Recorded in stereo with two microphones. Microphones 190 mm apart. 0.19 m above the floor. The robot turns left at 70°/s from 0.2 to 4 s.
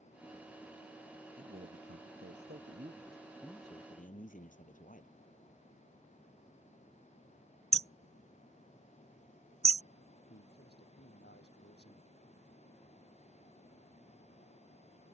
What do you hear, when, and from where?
1.4 s a man speaking: 40° right; by 5.1 s 135° left
7.7 s hammering: 35° right (ahead or behind)
10.3 s a man speaking: 65° left (ahead or behind)